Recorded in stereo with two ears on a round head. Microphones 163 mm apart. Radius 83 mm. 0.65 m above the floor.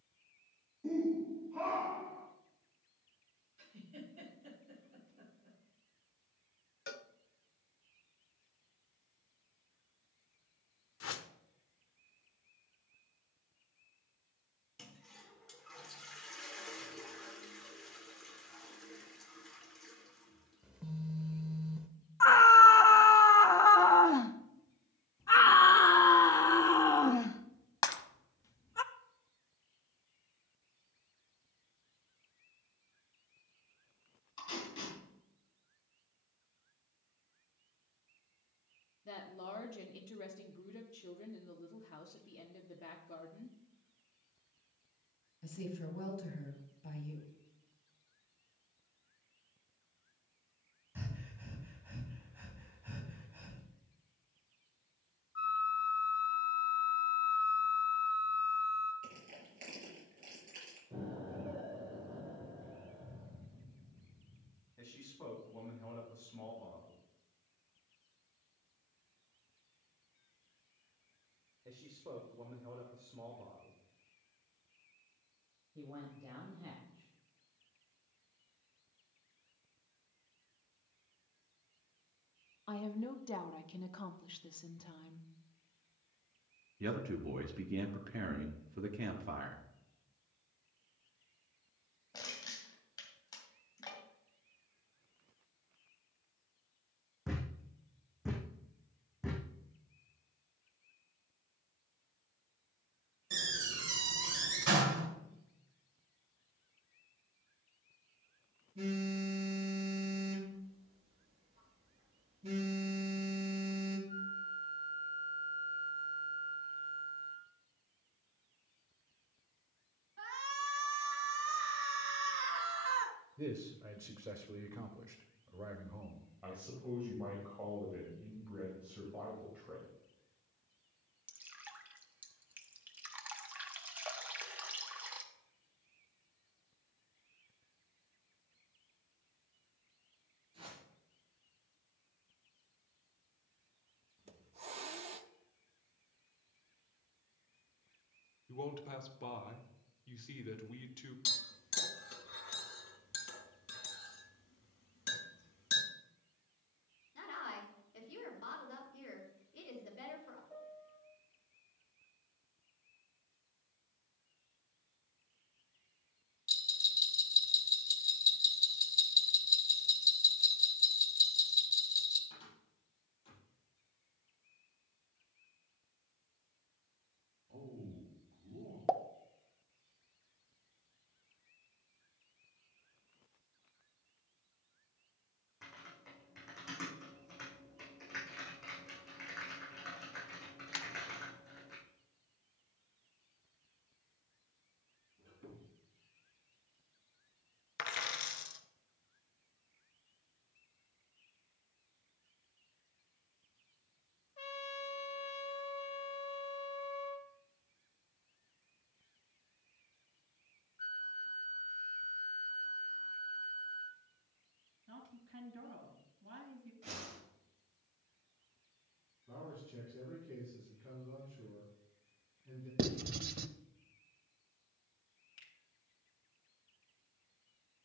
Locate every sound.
0.8 s a shout: 5° right (ahead or behind), 1.0 m; by 2.3 s 10° right (ahead or behind), 1.8 m
3.6 s a giggle: 40° right (ahead or behind), 4.5 m
6.9 s a cowbell: 55° left (ahead or behind), 0.6 m
11.0 s a whoosh: 75° left (ahead or behind), 0.8 m
14.8 s a toilet flushing: centre (ahead or behind), 1.5 m
20.6 s a phone buzzing: 5° right (ahead or behind), 0.8 m
22.2 s a scream: 15° left (ahead or behind), 0.5 m
27.8 s breaking glass: 25° left (ahead or behind), 0.9 m
34.4 s tape being pulled: 25° left (ahead or behind), 5.5 m
39.0 s a woman speaking: 45° left (ahead or behind), 1.1 m
45.4 s a woman speaking: 50° left (ahead or behind), 3.5 m
51.0 s breathing: 10° right (ahead or behind), 3.5 m
55.4 s a flute: 75° left (ahead or behind), 3 m
59.0 s crushing: 45° right (ahead or behind), 6 m
60.9 s an explosion: 25° right (ahead or behind), 3 m
64.8 s a man speaking: 15° left (ahead or behind), 5.5 m
71.7 s a man speaking: 20° right (ahead or behind), 1.7 m
75.8 s a man speaking: 20° right (ahead or behind), 2.5 m
82.7 s a woman speaking: 25° left (ahead or behind), 0.8 m
86.8 s a man speaking: 45° right (ahead or behind), 1.1 m
92.1 s crushing: 20° left (ahead or behind), 2.5 m
97.3 s a thud: centre (ahead or behind), 1.8 m
103.3 s a door slam: 75° right (ahead or behind), 2.5 m
108.8 s a phone buzzing: 35° right (ahead or behind), 2 m
114.1 s a flute: 50° right (ahead or behind), 4 m
120.2 s a shout: 85° right, 4 m
123.4 s a man speaking: 25° right (ahead or behind), 1.8 m
126.4 s a man speaking: 10° right (ahead or behind), 3 m
131.3 s dripping: 10° right (ahead or behind), 1.0 m
140.5 s a whoosh: 30° right (ahead or behind), 4.5 m
144.2 s a hiss: 35° right (ahead or behind), 0.6 m
148.5 s a man speaking: 40° left (ahead or behind), 1.5 m
151.2 s tapping: 80° left, 3.5 m
157.2 s a woman speaking: 65° left (ahead or behind), 2.5 m
160.5 s a piano: 5° left (ahead or behind), 3 m
166.5 s a bell: 20° left (ahead or behind), 1.8 m
172.3 s a cupboard door: 25° left (ahead or behind), 5 m
177.5 s a man speaking: 70° right (ahead or behind), 4 m
178.9 s a pop: centre (ahead or behind), 0.5 m
185.6 s typing on a keyboard: centre (ahead or behind), 5.5 m
190.8 s a ringtone: 70° left (ahead or behind), 1.3 m
195.2 s a squeak: 65° right (ahead or behind), 5 m
197.8 s a dropped coin: 60° left (ahead or behind), 1.1 m
204.4 s a trumpet: 35° left (ahead or behind), 1.1 m
210.8 s a flute: 30° left (ahead or behind), 0.6 m
214.9 s a woman speaking: 75° right (ahead or behind), 4 m
216.8 s a whoosh: 40° right (ahead or behind), 3 m
219.3 s a man speaking: 10° right (ahead or behind), 4.5 m
222.8 s writing: 55° right (ahead or behind), 0.6 m
225.4 s a finger snap: 80° left, 3 m